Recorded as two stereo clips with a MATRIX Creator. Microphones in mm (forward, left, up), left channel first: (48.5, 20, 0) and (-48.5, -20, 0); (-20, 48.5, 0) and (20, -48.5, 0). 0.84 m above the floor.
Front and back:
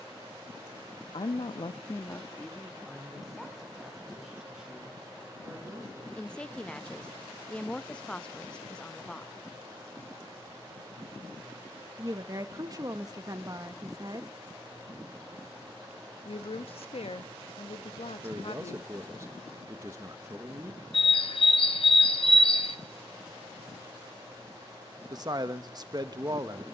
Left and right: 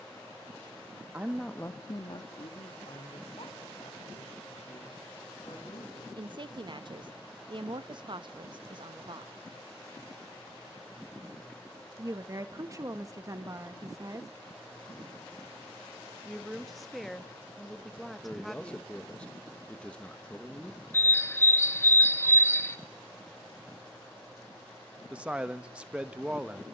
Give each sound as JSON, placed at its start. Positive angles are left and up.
{"t": 1.1, "sound": "a woman speaking", "azimuth_deg": 0, "distance_m": 0.9}
{"t": 6.2, "sound": "a woman speaking", "azimuth_deg": -55, "distance_m": 0.5}
{"t": 12.0, "sound": "a woman speaking", "azimuth_deg": -115, "distance_m": 0.8}
{"t": 16.2, "sound": "a woman speaking", "azimuth_deg": 25, "distance_m": 0.8}
{"t": 18.2, "sound": "a man speaking", "azimuth_deg": 180, "distance_m": 1.0}
{"t": 20.9, "sound": "a bird", "azimuth_deg": 45, "distance_m": 0.6}
{"t": 25.1, "sound": "a man speaking", "azimuth_deg": -140, "distance_m": 0.9}